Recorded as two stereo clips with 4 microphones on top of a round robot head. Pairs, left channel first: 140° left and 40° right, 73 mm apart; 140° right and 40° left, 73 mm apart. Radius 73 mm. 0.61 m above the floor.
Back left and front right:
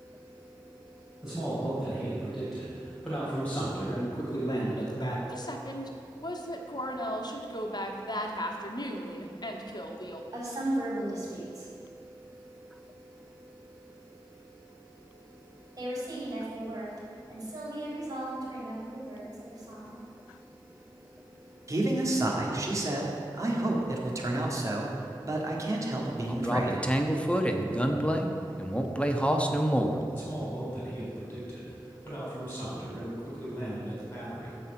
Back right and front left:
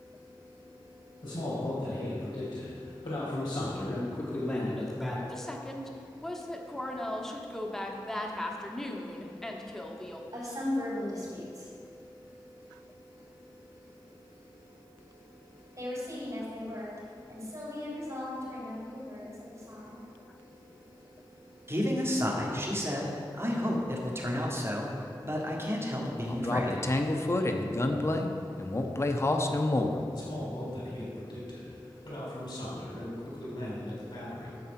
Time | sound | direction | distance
1.2 | a man speaking | 125° right | 3.5 m
5.3 | a woman speaking | 140° left | 1.2 m
10.3 | a woman speaking | straight ahead | 4 m
15.8 | a woman speaking | 5° right | 4 m
21.7 | a man speaking | 5° right | 1.7 m
26.3 | a man speaking | 155° right | 0.9 m
30.1 | a man speaking | 155° right | 4 m